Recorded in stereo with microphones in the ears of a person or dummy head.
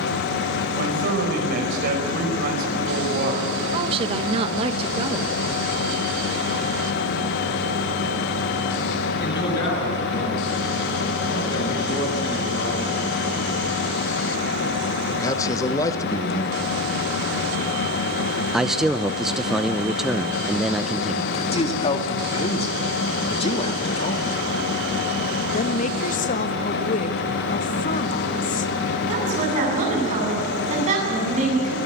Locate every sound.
0.8 s a man speaking: 65° right (ahead or behind), 5.5 m
3.7 s a woman speaking: 30° right (ahead or behind), 1.4 m
9.2 s a man speaking: 75° left (ahead or behind), 9.5 m
15.2 s a man speaking: 25° left (ahead or behind), 0.9 m
18.5 s a man speaking: 5° right (ahead or behind), 0.6 m
21.3 s a man speaking: 25° left (ahead or behind), 1.8 m
25.5 s a woman speaking: 35° left (ahead or behind), 1.2 m
29.1 s a woman speaking: 45° right (ahead or behind), 9.5 m